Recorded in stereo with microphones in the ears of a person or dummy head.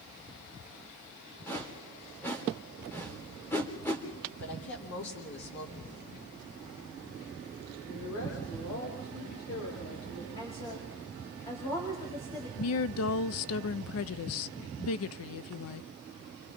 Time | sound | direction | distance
1.5 | a whoosh | 20° left (ahead or behind) | 2.5 m
4.4 | a woman speaking | 65° left (ahead or behind) | 5 m
7.9 | a woman speaking | 75° left (ahead or behind) | 6.5 m
10.3 | a woman speaking | 30° left (ahead or behind) | 5 m
12.6 | a woman speaking | 70° left (ahead or behind) | 0.7 m